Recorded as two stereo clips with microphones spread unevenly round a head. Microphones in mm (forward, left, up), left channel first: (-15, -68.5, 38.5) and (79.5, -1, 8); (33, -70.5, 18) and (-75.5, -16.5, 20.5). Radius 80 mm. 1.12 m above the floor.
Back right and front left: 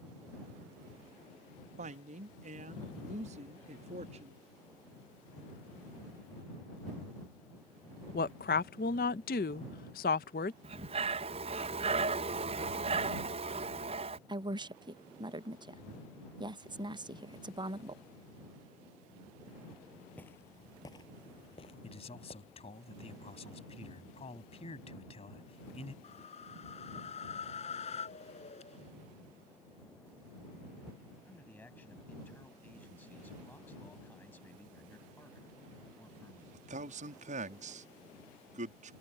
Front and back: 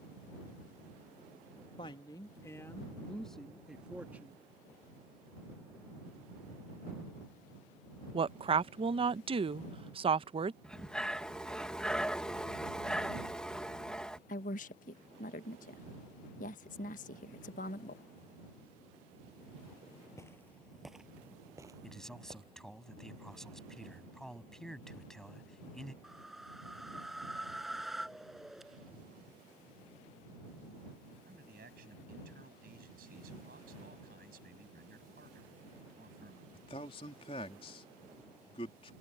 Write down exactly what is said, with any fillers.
finding and losing a fortune. What craft will not do, soft words. I worship you, muttered Mitya. Yes, it's nasty here. It's abominable. It is also told that the apostles Peter and Paul appeared to Attila in it. Under the action of internal agencies, rocks of all kinds may be rendered harder. A thousand thanks, good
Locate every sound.
1.8 s a woman speaking: 35° left; by 4.5 s 75° left
8.1 s a woman speaking: 160° right
10.6 s breathing: 60° left
14.3 s a woman speaking: 10° right
20.2 s footsteps: 90° right; by 22.6 s 170° right
21.8 s a man speaking: 115° right
26.0 s a whoosh: 120° right
31.2 s a man speaking: 135° left
36.5 s a man speaking: 30° left